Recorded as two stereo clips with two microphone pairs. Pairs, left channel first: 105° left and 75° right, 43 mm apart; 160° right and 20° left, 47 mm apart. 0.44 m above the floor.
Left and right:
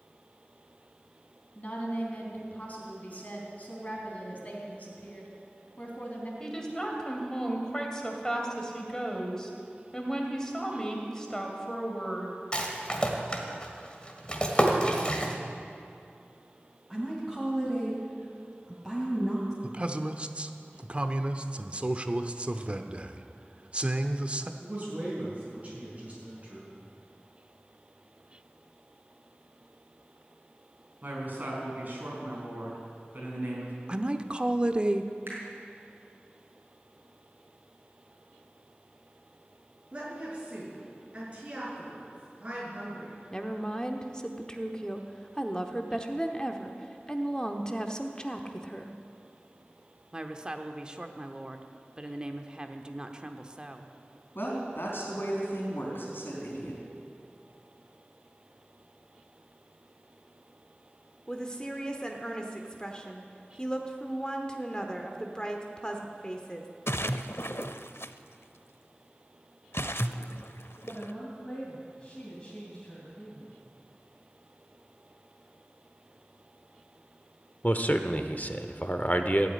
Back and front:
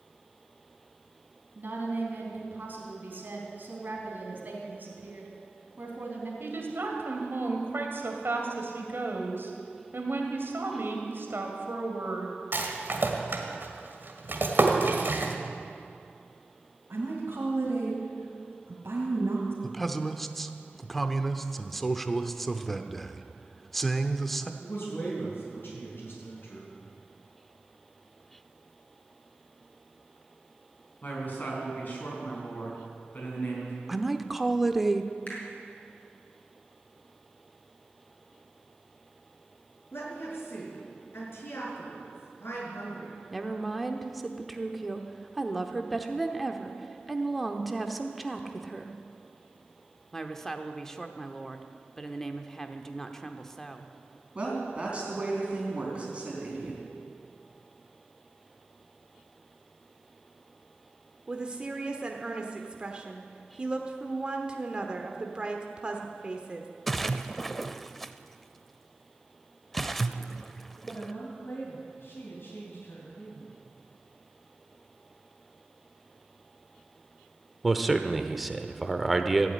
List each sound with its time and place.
1.6 s a woman speaking: 60° left, 3.5 m
6.4 s a woman speaking: 35° left, 2.5 m
12.5 s a rattle: 45° left, 1.7 m
16.9 s a woman speaking: 20° left, 2.5 m
19.6 s a man speaking: 80° right, 0.8 m
24.6 s a man speaking: 125° right, 6.5 m
31.0 s a woman speaking: 115° right, 4.5 m
33.9 s a woman speaking: 60° right, 0.7 m
35.3 s a finger snap: 110° right, 5.5 m
39.9 s a woman speaking: 135° right, 5.5 m
43.3 s a woman speaking: 110° left, 0.9 m
50.1 s a woman speaking: 95° right, 0.9 m
54.4 s a woman speaking: 80° left, 3.5 m
61.3 s a woman speaking: 60° left, 1.0 m
66.9 s a splash: 115° left, 0.5 m
70.9 s a woman speaking: 175° left, 2.5 m
77.6 s a man speaking: 105° left, 0.9 m